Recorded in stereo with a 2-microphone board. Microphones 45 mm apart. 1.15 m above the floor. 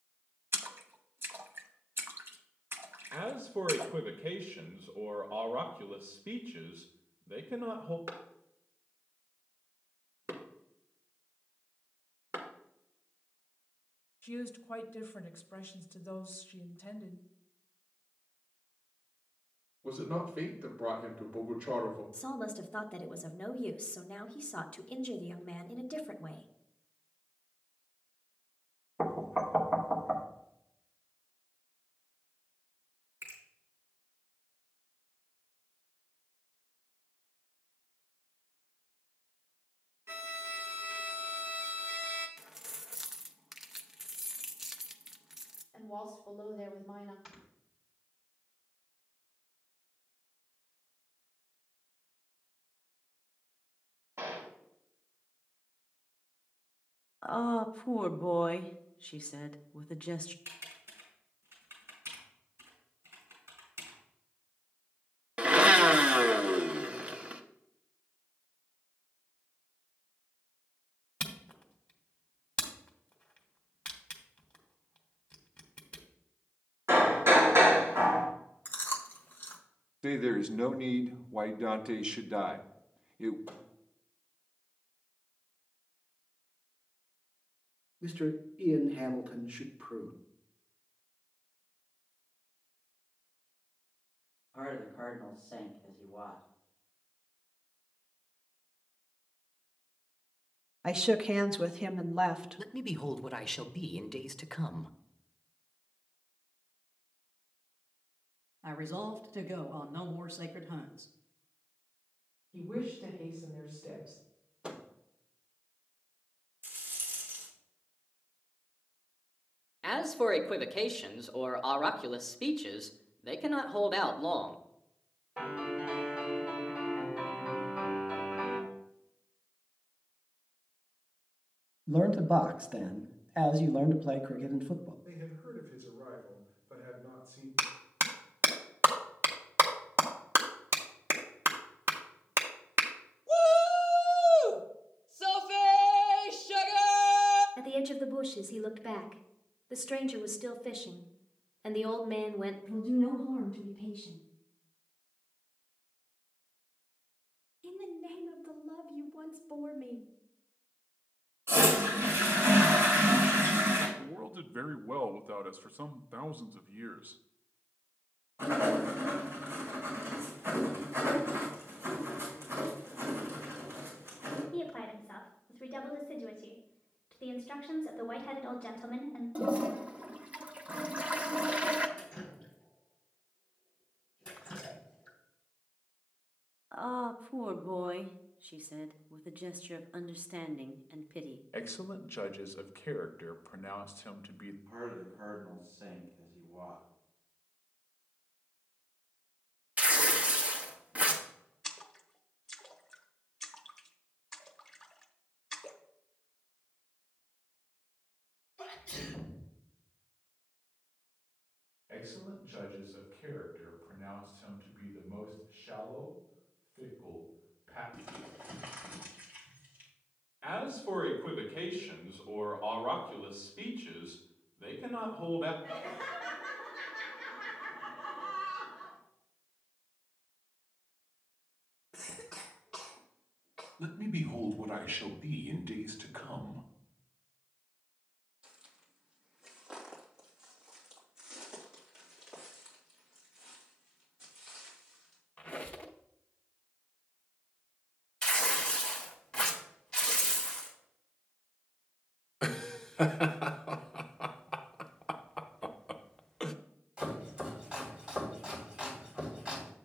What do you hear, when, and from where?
0.5 s a splash: 60° right (ahead or behind), 0.8 m
3.1 s a man speaking: 55° right (ahead or behind), 0.7 m
8.1 s a clap: 80° right, 1.7 m
14.2 s a woman speaking: 50° left (ahead or behind), 1.0 m
19.8 s a man speaking: 25° right (ahead or behind), 4 m
22.1 s a woman speaking: 25° left (ahead or behind), 0.9 m
29.0 s knocking: 10° right (ahead or behind), 1.1 m
33.2 s a finger snap: 70° right (ahead or behind), 3 m
40.1 s a violin: 75° right (ahead or behind), 1.3 m
42.4 s keys jangling: 5° right (ahead or behind), 0.6 m
45.7 s a woman speaking: 15° left (ahead or behind), 2 m
47.2 s snoring: centre (ahead or behind), 2 m
54.2 s a gunshot: 75° right (ahead or behind), 1.1 m
57.2 s a woman speaking: 25° left (ahead or behind), 0.6 m
60.5 s typing on a keyboard: 70° right (ahead or behind), 3 m
65.4 s a blender: 25° right (ahead or behind), 0.6 m
71.2 s a camera shutter: 20° left (ahead or behind), 1.1 m
76.9 s hammering: 70° right (ahead or behind), 3 m
78.7 s chewing: 40° left (ahead or behind), 1.0 m
80.0 s a man speaking: 15° right (ahead or behind), 0.7 m
83.5 s a microwave: 50° right (ahead or behind), 2.5 m
88.0 s a man speaking: 25° right (ahead or behind), 1.6 m
94.5 s a man speaking: 30° left (ahead or behind), 1.7 m
100.8 s a woman speaking: 15° right (ahead or behind), 0.6 m
102.6 s a man speaking: 10° left (ahead or behind), 0.5 m
108.6 s a man speaking: 75° right (ahead or behind), 1.0 m
112.5 s a woman speaking: 30° right (ahead or behind), 3 m
114.6 s a microwave: 20° right (ahead or behind), 1.4 m
116.6 s a rattle: 50° right (ahead or behind), 1.6 m
119.8 s a man speaking: 5° left (ahead or behind), 0.7 m
125.4 s a piano: 20° right (ahead or behind), 3 m
131.9 s a man speaking: 25° right (ahead or behind), 0.6 m
135.1 s a man speaking: 65° right (ahead or behind), 1.7 m
137.6 s a clap: 55° right (ahead or behind), 0.8 m
143.3 s a shout: 10° left (ahead or behind), 1.2 m
147.6 s a woman speaking: 10° right (ahead or behind), 1.4 m
152.7 s a woman speaking: 20° left (ahead or behind), 3.5 m
157.6 s a woman speaking: 25° right (ahead or behind), 2 m
161.5 s a toilet flushing: 70° right (ahead or behind), 3 m
164.0 s a man speaking: 40° right (ahead or behind), 0.6 m
168.4 s writing: 55° right (ahead or behind), 4.5 m
174.5 s a woman speaking: 35° left (ahead or behind), 1.3 m
179.3 s a toilet flushing: 30° right (ahead or behind), 0.7 m
182.0 s dripping: 20° left (ahead or behind), 3.5 m
186.7 s a woman speaking: 30° right (ahead or behind), 0.6 m
191.5 s a man speaking: 60° left (ahead or behind), 0.7 m
194.7 s a man speaking: 70° right (ahead or behind), 3 m
199.8 s tearing paper: 30° right (ahead or behind), 1.4 m
201.6 s a splash: 10° left (ahead or behind), 0.7 m
208.6 s a sneeze: 30° left (ahead or behind), 2.5 m
211.9 s a man speaking: 45° right (ahead or behind), 4.5 m
217.9 s crumpling: 40° right (ahead or behind), 2.5 m
220.4 s a man speaking: 40° right (ahead or behind), 2.5 m
225.6 s laughter: 5° right (ahead or behind), 2.0 m
231.9 s a cough: 10° left (ahead or behind), 1.1 m
233.8 s a man speaking: 55° right (ahead or behind), 1.5 m
238.4 s footsteps: 20° right (ahead or behind), 2 m; by 245.2 s 10° right (ahead or behind), 5.5 m
245.4 s a squeak: 30° left (ahead or behind), 0.9 m
248.2 s tearing paper: 15° left (ahead or behind), 2.5 m
252.4 s laughter: 10° left (ahead or behind), 0.6 m
257.0 s chopping: 20° right (ahead or behind), 3.5 m